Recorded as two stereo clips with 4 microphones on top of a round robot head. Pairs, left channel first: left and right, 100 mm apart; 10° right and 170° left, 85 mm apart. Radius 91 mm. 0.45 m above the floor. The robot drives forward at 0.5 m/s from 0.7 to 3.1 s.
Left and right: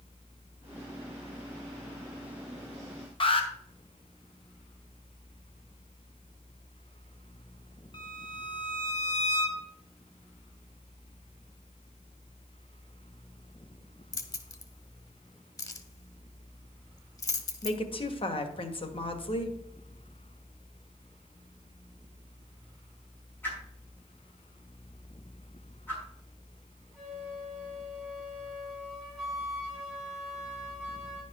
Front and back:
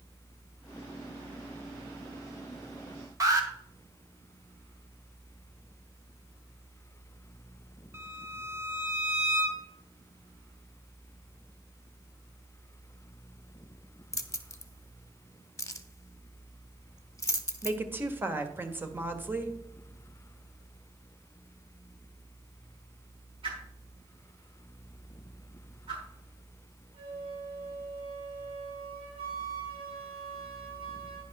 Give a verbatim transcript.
Make it two five, Prince of Maudsley.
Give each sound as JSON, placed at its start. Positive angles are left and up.
{"t": 3.2, "sound": "an alarm", "azimuth_deg": 120, "distance_m": 2.0}
{"t": 7.9, "sound": "a violin", "azimuth_deg": 120, "distance_m": 2.0}
{"t": 14.1, "sound": "keys jangling", "azimuth_deg": 40, "distance_m": 1.1}
{"t": 17.6, "sound": "a woman speaking", "azimuth_deg": 105, "distance_m": 1.6}
{"t": 23.4, "sound": "a whoosh", "azimuth_deg": 160, "distance_m": 5.5}
{"t": 26.9, "sound": "a flute", "azimuth_deg": 180, "distance_m": 5.5}